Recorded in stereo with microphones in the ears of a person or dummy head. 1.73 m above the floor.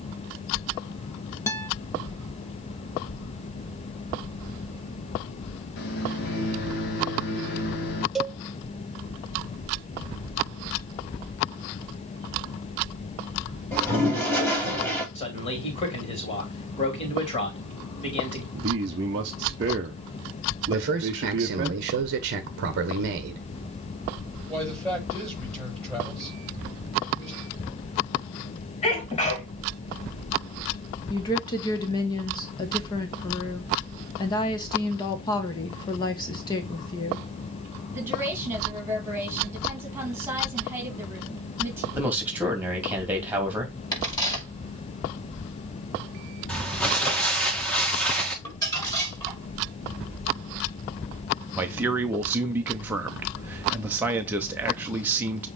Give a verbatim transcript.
Suddenly he quickened his walk, broke into a trot, began to... These we must spare. The first facsimile shows a check properly made. Why, the fact is, returned Travels. You drifted your dominions a different Peru, and I esteemed all poverty for life's estate with you. The duration of the reverberation depends upon the size and height of the room. Mati- the most extraordinary candidate, however, my theory will soon be confirmed, and the scientist actually seemed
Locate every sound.
1.5 s a guitar: 15° left (ahead or behind), 0.8 m
5.8 s a microwave: 55° left (ahead or behind), 1.3 m
8.2 s a cowbell: centre (ahead or behind), 1.0 m
13.7 s a toilet flushing: 15° left (ahead or behind), 3 m
15.2 s a man speaking: 30° left (ahead or behind), 2.5 m
18.5 s a man speaking: 30° right (ahead or behind), 0.7 m
20.7 s a man speaking: 50° right (ahead or behind), 0.9 m
24.5 s a man speaking: 5° left (ahead or behind), 5 m
28.8 s a sneeze: 35° left (ahead or behind), 2.5 m
31.1 s a woman speaking: 20° left (ahead or behind), 0.9 m
37.9 s a woman speaking: 15° right (ahead or behind), 2.5 m
42.0 s a man speaking: 10° right (ahead or behind), 2.5 m
43.9 s a crack: 20° left (ahead or behind), 4.5 m
46.5 s crumpling: centre (ahead or behind), 1.5 m
48.4 s crumpling: 15° left (ahead or behind), 5.5 m
51.6 s a man speaking: 15° right (ahead or behind), 0.6 m